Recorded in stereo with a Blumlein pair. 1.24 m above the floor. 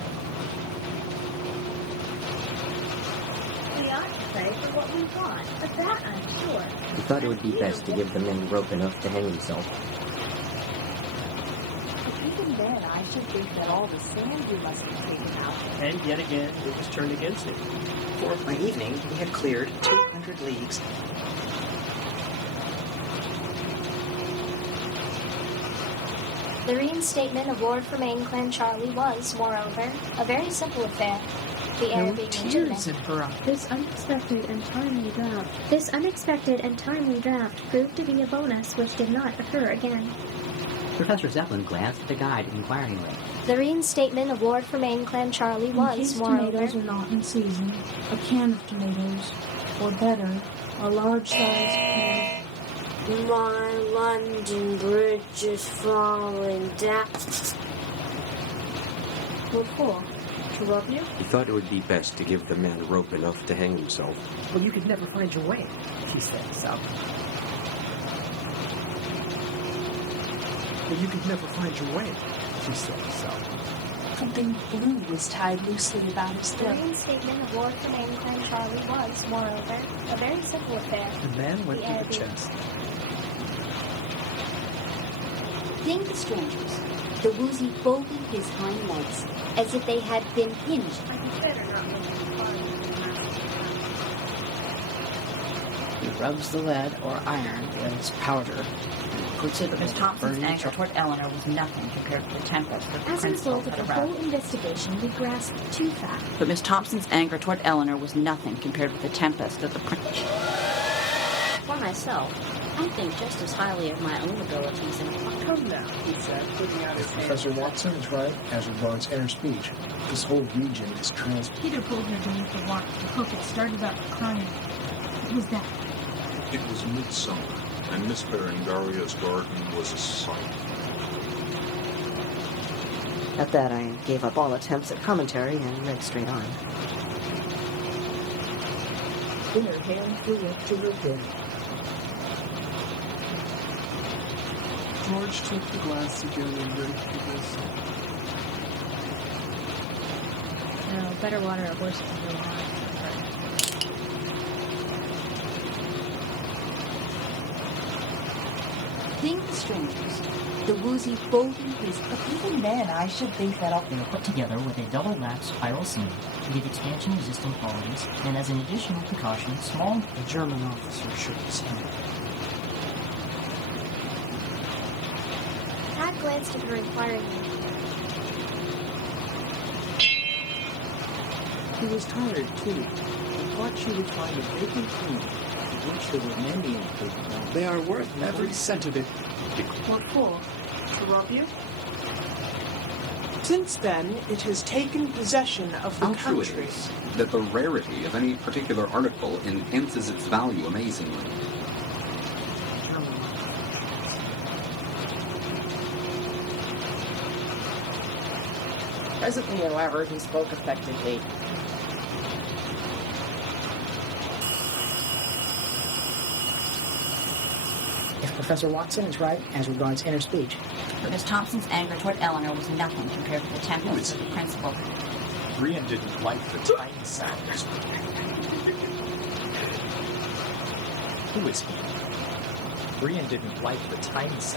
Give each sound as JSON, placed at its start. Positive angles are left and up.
{"t": 3.8, "sound": "a woman speaking", "azimuth_deg": 60, "distance_m": 1.6}
{"t": 7.0, "sound": "a man speaking", "azimuth_deg": -15, "distance_m": 0.5}
{"t": 12.1, "sound": "a woman speaking", "azimuth_deg": 65, "distance_m": 0.6}
{"t": 15.8, "sound": "a man speaking", "azimuth_deg": 30, "distance_m": 1.0}
{"t": 18.4, "sound": "a man speaking", "azimuth_deg": 0, "distance_m": 1.5}
{"t": 19.8, "sound": "a violin", "azimuth_deg": -65, "distance_m": 0.9}
{"t": 26.7, "sound": "a woman speaking", "azimuth_deg": 10, "distance_m": 1.7}
{"t": 31.9, "sound": "a woman speaking", "azimuth_deg": 15, "distance_m": 0.7}
{"t": 33.5, "sound": "a woman speaking", "azimuth_deg": 30, "distance_m": 1.0}
{"t": 35.7, "sound": "a woman speaking", "azimuth_deg": -40, "distance_m": 0.6}
{"t": 41.0, "sound": "a man speaking", "azimuth_deg": 45, "distance_m": 0.6}
{"t": 43.5, "sound": "a woman speaking", "azimuth_deg": 25, "distance_m": 0.6}
{"t": 45.7, "sound": "a woman speaking", "azimuth_deg": -15, "distance_m": 0.8}
{"t": 51.3, "sound": "a buzzer", "azimuth_deg": -45, "distance_m": 0.9}
{"t": 53.1, "sound": "singing", "azimuth_deg": -20, "distance_m": 1.2}
{"t": 57.1, "sound": "writing", "azimuth_deg": -35, "distance_m": 0.8}
{"t": 59.5, "sound": "a woman speaking", "azimuth_deg": 55, "distance_m": 0.9}
{"t": 61.2, "sound": "a man speaking", "azimuth_deg": 55, "distance_m": 0.6}
{"t": 64.5, "sound": "a man speaking", "azimuth_deg": -60, "distance_m": 0.6}
{"t": 70.9, "sound": "a man speaking", "azimuth_deg": -20, "distance_m": 0.5}
{"t": 74.2, "sound": "a woman speaking", "azimuth_deg": -5, "distance_m": 1.7}
{"t": 76.6, "sound": "a woman speaking", "azimuth_deg": -50, "distance_m": 0.9}
{"t": 81.2, "sound": "a man speaking", "azimuth_deg": 50, "distance_m": 0.7}
{"t": 85.8, "sound": "a woman speaking", "azimuth_deg": -5, "distance_m": 1.3}
{"t": 91.1, "sound": "a woman speaking", "azimuth_deg": -70, "distance_m": 1.3}
{"t": 96.0, "sound": "a man speaking", "azimuth_deg": -5, "distance_m": 1.0}
{"t": 99.7, "sound": "a woman speaking", "azimuth_deg": -45, "distance_m": 1.2}
{"t": 103.1, "sound": "a woman speaking", "azimuth_deg": -10, "distance_m": 1.0}
{"t": 106.4, "sound": "a woman speaking", "azimuth_deg": 20, "distance_m": 0.6}
{"t": 110.0, "sound": "a hair dryer", "azimuth_deg": 10, "distance_m": 1.6}
{"t": 111.7, "sound": "a woman speaking", "azimuth_deg": -20, "distance_m": 1.1}
{"t": 115.4, "sound": "a woman speaking", "azimuth_deg": -50, "distance_m": 0.9}
{"t": 117.0, "sound": "a man speaking", "azimuth_deg": 20, "distance_m": 1.6}
{"t": 121.6, "sound": "a woman speaking", "azimuth_deg": 0, "distance_m": 2.0}
{"t": 126.5, "sound": "a man speaking", "azimuth_deg": 20, "distance_m": 1.4}
{"t": 133.4, "sound": "a man speaking", "azimuth_deg": 25, "distance_m": 0.8}
{"t": 139.5, "sound": "a woman speaking", "azimuth_deg": -45, "distance_m": 1.1}
{"t": 145.0, "sound": "a woman speaking", "azimuth_deg": 20, "distance_m": 1.6}
{"t": 150.9, "sound": "a woman speaking", "azimuth_deg": -25, "distance_m": 0.6}
{"t": 153.6, "sound": "crushing", "azimuth_deg": -15, "distance_m": 0.7}
{"t": 159.2, "sound": "a woman speaking", "azimuth_deg": -15, "distance_m": 0.9}
{"t": 162.1, "sound": "a woman speaking", "azimuth_deg": 5, "distance_m": 1.8}
{"t": 163.9, "sound": "a man speaking", "azimuth_deg": 0, "distance_m": 2.0}
{"t": 170.1, "sound": "a man speaking", "azimuth_deg": 5, "distance_m": 0.7}
{"t": 175.9, "sound": "a woman speaking", "azimuth_deg": -35, "distance_m": 1.1}
{"t": 180.0, "sound": "a bell", "azimuth_deg": -40, "distance_m": 0.9}
{"t": 181.8, "sound": "a woman speaking", "azimuth_deg": 15, "distance_m": 1.0}
{"t": 187.5, "sound": "a man speaking", "azimuth_deg": -30, "distance_m": 1.0}
{"t": 189.9, "sound": "a woman speaking", "azimuth_deg": -65, "distance_m": 0.9}
{"t": 193.4, "sound": "a woman speaking", "azimuth_deg": -20, "distance_m": 1.2}
{"t": 196.0, "sound": "a man speaking", "azimuth_deg": -10, "distance_m": 1.5}
{"t": 202.7, "sound": "a man speaking", "azimuth_deg": 65, "distance_m": 0.8}
{"t": 209.2, "sound": "a woman speaking", "azimuth_deg": 0, "distance_m": 1.2}
{"t": 214.4, "sound": "a bell", "azimuth_deg": -55, "distance_m": 0.7}
{"t": 218.2, "sound": "a man speaking", "azimuth_deg": -35, "distance_m": 1.0}
{"t": 221.0, "sound": "a woman speaking", "azimuth_deg": 5, "distance_m": 1.9}
{"t": 223.8, "sound": "a man speaking", "azimuth_deg": -5, "distance_m": 1.6}
{"t": 226.7, "sound": "a giggle", "azimuth_deg": 70, "distance_m": 1.5}
{"t": 231.3, "sound": "a man speaking", "azimuth_deg": 40, "distance_m": 0.9}